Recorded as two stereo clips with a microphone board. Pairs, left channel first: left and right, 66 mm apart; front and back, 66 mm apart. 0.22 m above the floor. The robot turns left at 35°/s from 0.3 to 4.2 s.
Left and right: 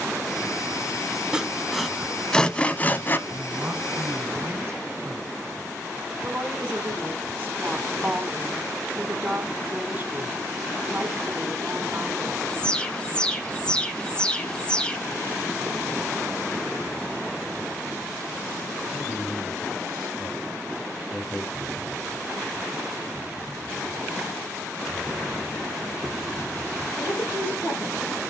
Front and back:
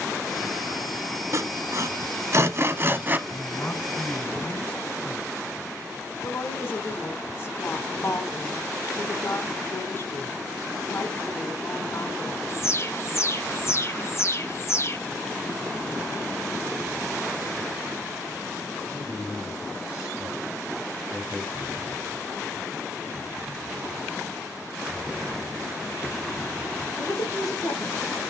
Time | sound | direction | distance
1.3 | sawing | 165° right | 0.8 m
3.3 | a man speaking | 35° right | 1.5 m
6.2 | a woman speaking | 30° right | 1.4 m
12.5 | an alarm | 20° left | 0.9 m
18.9 | a man speaking | 110° left | 5 m
21.5 | an explosion | 130° left | 3.5 m
27.0 | a woman speaking | 45° left | 4 m